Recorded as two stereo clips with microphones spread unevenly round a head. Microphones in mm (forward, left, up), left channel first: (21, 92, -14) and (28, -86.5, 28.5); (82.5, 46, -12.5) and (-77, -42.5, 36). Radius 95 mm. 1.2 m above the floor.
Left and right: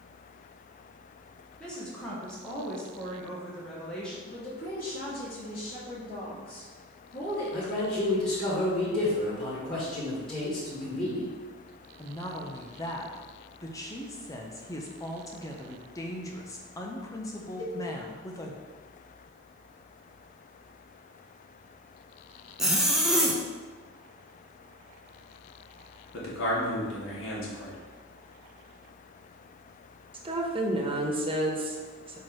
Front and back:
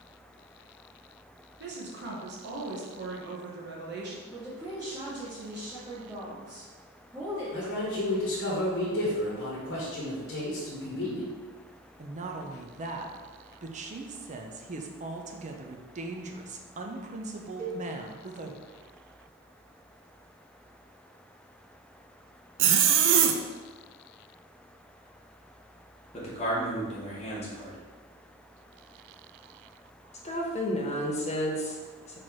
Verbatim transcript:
Missus Crump was always poring over the revelation. But the prince shouted to his shepherd dogs. Hold it! I grant you we discover we differ upon a question of taste and convenience. And not only that, the chief says he is altogether a dangerous, unprincipled man with a... But the guard moved and their hands parted. Stuff and nonsense, said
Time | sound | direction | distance
1.6 | a woman speaking | 170° left | 1.4 m
4.3 | a woman speaking | 130° left | 2.5 m
7.5 | a man speaking | 30° left | 1.6 m
12.0 | a woman speaking | 150° left | 0.8 m
17.6 | a cowbell | 160° left | 2.5 m
22.6 | a zipper | straight behind | 0.5 m
26.1 | a man speaking | 90° left | 2 m
30.1 | a woman speaking | 25° right | 1.0 m